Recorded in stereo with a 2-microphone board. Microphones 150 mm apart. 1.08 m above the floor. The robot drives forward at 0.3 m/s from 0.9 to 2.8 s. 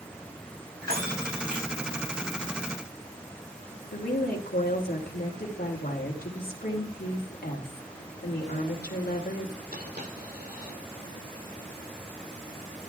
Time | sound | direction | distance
0.8 | a bell | 80° right | 4 m
3.9 | a woman speaking | 80° left | 2.5 m
9.7 | a dropped coin | 75° right (ahead or behind) | 7 m